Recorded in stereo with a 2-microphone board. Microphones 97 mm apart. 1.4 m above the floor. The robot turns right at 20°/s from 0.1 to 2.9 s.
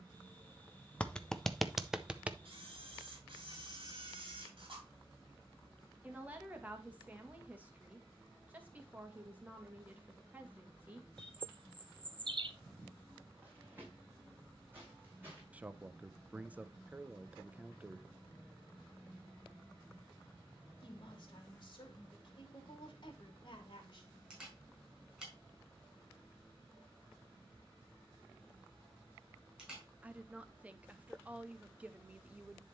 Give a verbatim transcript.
In a letter about his family history, just before he was nominated for the presidency, Shopwalker brings up parallel to the counter. He must, I am certain, be capable of every bad action. I did not think, after all you have given me, that you would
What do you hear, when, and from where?
1.0 s a clap: 10° left (ahead or behind), 0.6 m; by 2.4 s 15° right (ahead or behind), 0.6 m
2.5 s a camera shutter: 70° right (ahead or behind), 3 m; by 4.9 s 60° right (ahead or behind), 3 m
6.0 s a woman speaking: 15° right (ahead or behind), 1.8 m
11.2 s a bird: 55° right (ahead or behind), 0.7 m
12.6 s footsteps: 15° right (ahead or behind), 2.5 m; by 15.4 s 20° right (ahead or behind), 4.5 m
15.5 s a man speaking: 15° right (ahead or behind), 0.5 m
20.8 s a woman speaking: 50° left (ahead or behind), 2.5 m
24.3 s a camera shutter: 10° right (ahead or behind), 5.5 m
30.0 s a woman speaking: 15° right (ahead or behind), 0.7 m